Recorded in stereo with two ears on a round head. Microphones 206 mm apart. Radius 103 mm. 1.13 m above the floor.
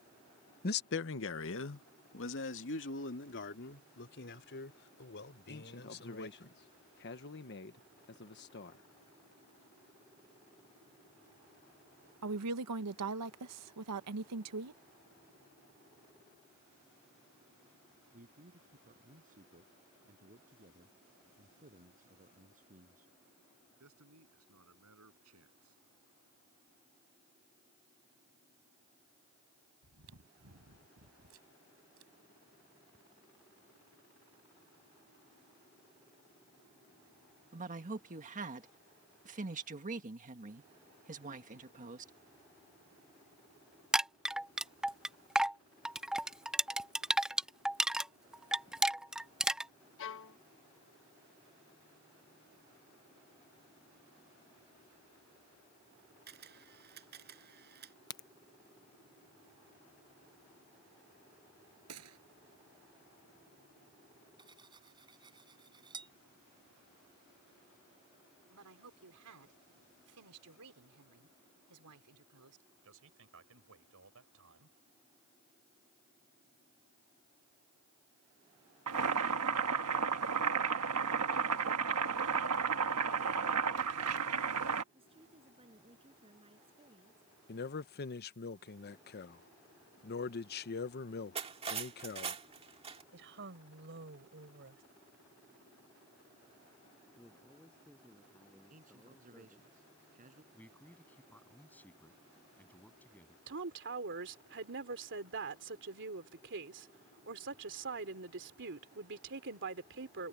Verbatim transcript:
Miss Berengaria was as usual in the garden, looking after the well-being of observations, casually made as of a star. Are we really going to die like this, without anything to eat? We agreed to keep our own secret and to work together in furtherance of our own schemes. Destiny is not a matter of chance. But I hope you had finished your reading, Henry, his wife interposed. I hope you had finished your reading, Henry, his wife interposed. Does he think I can wait all that time? This truth is abundantly confirmed by experience. He never finished milking that cow, nor did she ever milk any cow. It hung low over us. We have always spoken of having ancient observations. Casual. We agreed to keep our own secret and to work together. Tom Towers had never said that such a view of the case, or such a side in the dispute, would be taken by the paper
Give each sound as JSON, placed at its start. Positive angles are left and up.
{"t": 0.6, "sound": "a man speaking", "side_deg": 40}
{"t": 5.5, "sound": "a man speaking", "side_deg": 50}
{"t": 12.2, "sound": "a woman speaking", "side_deg": -80}
{"t": 18.1, "sound": "a man speaking", "side_deg": -40}
{"t": 23.8, "sound": "a man speaking", "side_deg": -75}
{"t": 29.8, "sound": "chewing", "side_deg": -70}
{"t": 32.9, "sound": "ticking", "side_deg": -10}
{"t": 37.5, "sound": "a woman speaking", "side_deg": -35}
{"t": 43.9, "sound": "a chime", "side_deg": -5}
{"t": 50.0, "sound": "a violin", "side_deg": 60}
{"t": 56.3, "sound": "a camera shutter", "side_deg": -50}
{"t": 58.1, "sound": "a crack", "side_deg": 20}
{"t": 61.9, "sound": "a gunshot", "side_deg": -75}
{"t": 64.4, "sound": "cutlery clinking", "side_deg": -20}
{"t": 68.5, "sound": "a woman speaking", "side_deg": -80}
{"t": 72.8, "sound": "a man speaking", "side_deg": -70}
{"t": 78.9, "sound": "boiling", "side_deg": -75}
{"t": 84.9, "sound": "a woman speaking", "side_deg": -25}
{"t": 87.5, "sound": "a man speaking", "side_deg": 45}
{"t": 91.3, "sound": "cutlery clinking", "side_deg": -25}
{"t": 93.1, "sound": "a woman speaking", "side_deg": -55}
{"t": 97.2, "sound": "a man speaking", "side_deg": 5}
{"t": 98.7, "sound": "a man speaking", "side_deg": -40}
{"t": 100.5, "sound": "a man speaking", "side_deg": 5}
{"t": 103.5, "sound": "a woman speaking", "side_deg": -55}